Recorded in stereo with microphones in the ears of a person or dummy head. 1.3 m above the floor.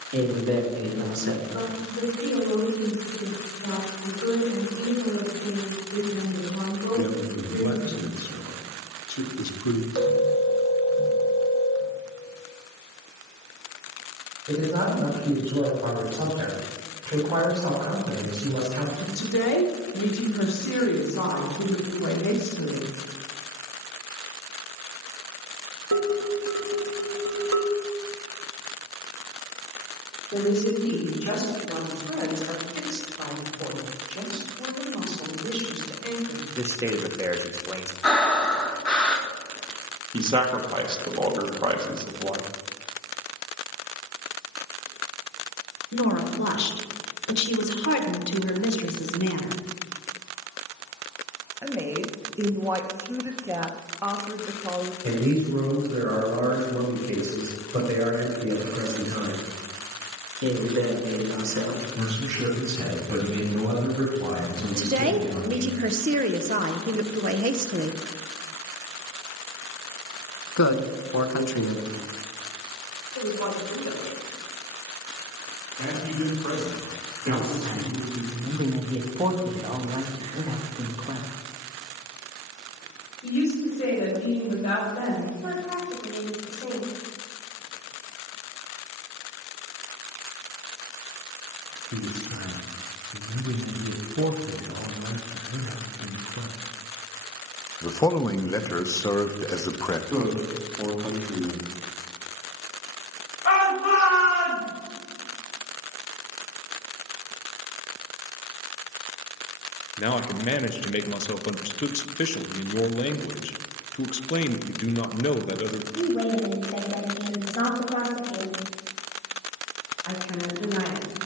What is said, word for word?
Elbette nasıl? It is not enough to enjoy a private subject. To acquire self-confidence, you must have to. Today, reaching her serious side, she moved away hastily. There is indeed just one threads are fixed by the point, just where the muscle wishes to anchor. This state of affairs explains. He sacrificed the vulgar prizes of life. Nora flushed, but she was hardened to her mistress's manner. A maid in white suited cap offered the collie. In these rooms there are large mummy cases, but they are empty at the present time. Mercer shook his head, but he made no other reply until today, meeting her serious eye, he looked away hastily. Good for countrymen. And he did present. Moving that he had forfeited all right without being clever. He used to say that being without them, but practically it was the same. He was tired, remembering that he had forfeited all right without being clever. The following letter served as a prep. Good for countrymen. Now I can manage to make myself understood sufficiently in your language to explain if you do not know that other... Wait a minute, said Benjamin. It's not across the table. I cannot deny it.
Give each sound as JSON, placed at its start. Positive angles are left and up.
{"t": 0.1, "sound": "a man speaking", "side_deg": -60, "distance_m": 3.0}
{"t": 1.5, "sound": "a woman speaking", "side_deg": 45, "distance_m": 6.0}
{"t": 6.9, "sound": "a man speaking", "side_deg": 65, "distance_m": 1.1}
{"t": 9.9, "sound": "a phone ringing", "side_deg": -70, "distance_m": 2.0}
{"t": 14.5, "sound": "a man speaking", "side_deg": -20, "distance_m": 4.5}
{"t": 19.0, "sound": "a woman speaking", "side_deg": 75, "distance_m": 1.1}
{"t": 25.9, "sound": "dishes clattering", "side_deg": -60, "distance_m": 1.2}
{"t": 30.3, "sound": "a woman speaking", "side_deg": 30, "distance_m": 4.5}
{"t": 31.7, "sound": "a woman speaking", "side_deg": -65, "distance_m": 3.0}
{"t": 36.5, "sound": "a man speaking", "side_deg": -20, "distance_m": 1.0}
{"t": 38.0, "sound": "breathing", "side_deg": 5, "distance_m": 1.2}
{"t": 40.1, "sound": "a man speaking", "side_deg": -25, "distance_m": 1.2}
{"t": 45.9, "sound": "a woman speaking", "side_deg": 60, "distance_m": 1.1}
{"t": 51.6, "sound": "a woman speaking", "side_deg": -15, "distance_m": 0.9}
{"t": 55.0, "sound": "a man speaking", "side_deg": -50, "distance_m": 4.5}
{"t": 60.4, "sound": "a man speaking", "side_deg": -75, "distance_m": 1.7}
{"t": 62.0, "sound": "a man speaking", "side_deg": -40, "distance_m": 4.5}
{"t": 64.6, "sound": "a woman speaking", "side_deg": -40, "distance_m": 0.7}
{"t": 70.6, "sound": "a man speaking", "side_deg": 65, "distance_m": 0.8}
{"t": 73.2, "sound": "a woman speaking", "side_deg": 70, "distance_m": 1.5}
{"t": 75.8, "sound": "a man speaking", "side_deg": -50, "distance_m": 1.9}
{"t": 77.3, "sound": "a man speaking", "side_deg": -25, "distance_m": 1.3}
{"t": 83.2, "sound": "a woman speaking", "side_deg": 35, "distance_m": 6.0}
{"t": 85.4, "sound": "a woman speaking", "side_deg": -75, "distance_m": 4.0}
{"t": 91.9, "sound": "a man speaking", "side_deg": -50, "distance_m": 0.8}
{"t": 97.8, "sound": "a man speaking", "side_deg": 20, "distance_m": 0.7}
{"t": 100.1, "sound": "a man speaking", "side_deg": -5, "distance_m": 2.0}
{"t": 103.5, "sound": "a shout", "side_deg": 40, "distance_m": 6.0}
{"t": 110.0, "sound": "a man speaking", "side_deg": 40, "distance_m": 0.6}
{"t": 116.0, "sound": "a woman speaking", "side_deg": 25, "distance_m": 3.0}
{"t": 120.0, "sound": "a woman speaking", "side_deg": -70, "distance_m": 5.0}